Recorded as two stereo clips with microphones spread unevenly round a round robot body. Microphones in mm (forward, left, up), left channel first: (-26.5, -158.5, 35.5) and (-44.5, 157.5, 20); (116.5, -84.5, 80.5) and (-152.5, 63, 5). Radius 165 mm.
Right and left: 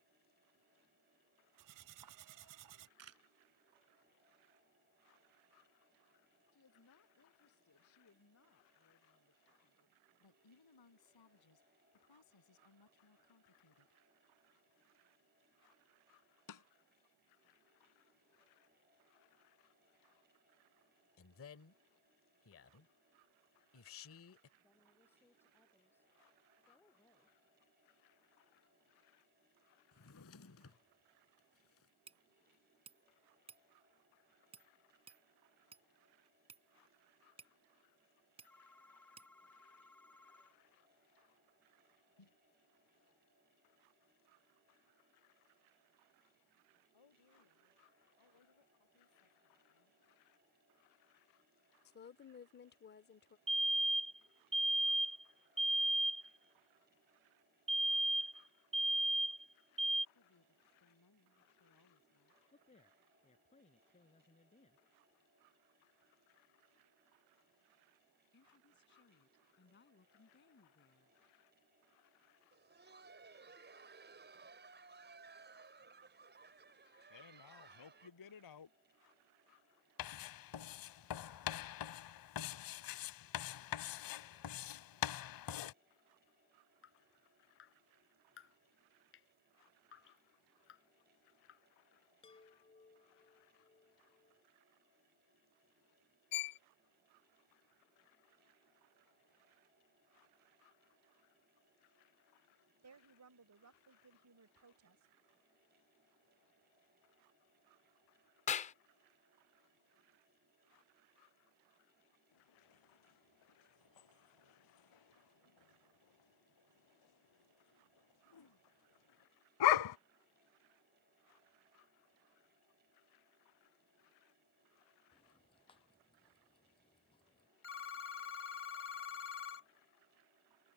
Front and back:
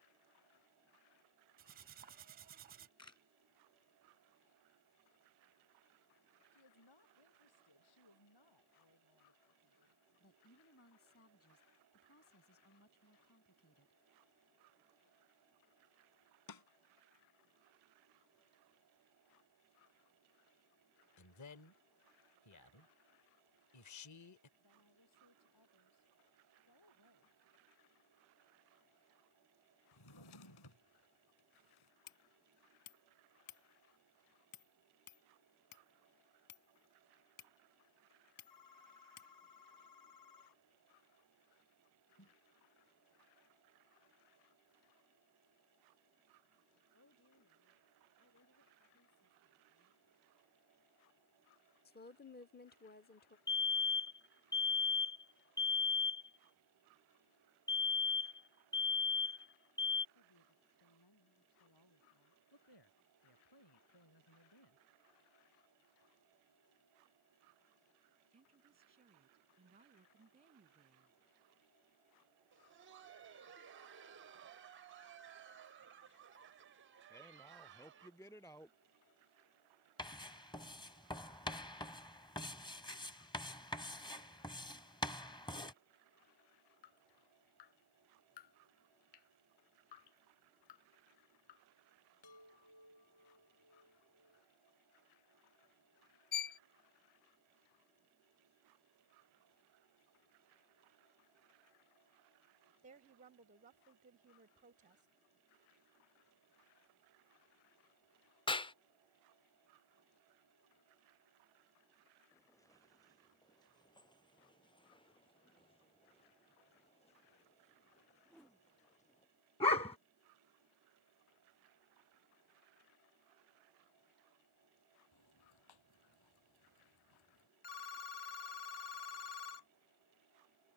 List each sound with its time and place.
1.6 s cutlery clinking: 100° left
3.0 s a camera shutter: 45° left
6.5 s a woman speaking: 35° right
10.2 s a woman speaking: 80° right
16.5 s a snare drum: 55° right
21.2 s a man speaking: 50° right
24.6 s a woman speaking: 5° right
29.9 s a drawer: 35° right
32.1 s hammering: 20° left
38.5 s a phone ringing: straight ahead
42.2 s a snare drum: 80° right
46.9 s a woman speaking: 75° right
51.9 s a woman speaking: 85° right
53.5 s a fire alarm: 65° left
60.1 s a woman speaking: 45° right
62.5 s a man speaking: 15° right
68.3 s a woman speaking: 145° right
72.5 s laughter: 140° left
77.1 s a man speaking: 110° right
80.0 s writing: 110° right
86.8 s dripping: 30° right
92.2 s a chime: 10° right
96.3 s a violin: 80° right
102.8 s a woman speaking: 105° left
108.5 s a clap: 115° right
112.3 s footsteps: 110° right; by 119.2 s 95° right
118.2 s a whoosh: 115° right
119.6 s a dog barking: 100° right
125.1 s ticking: 10° right
127.6 s a phone ringing: 35° right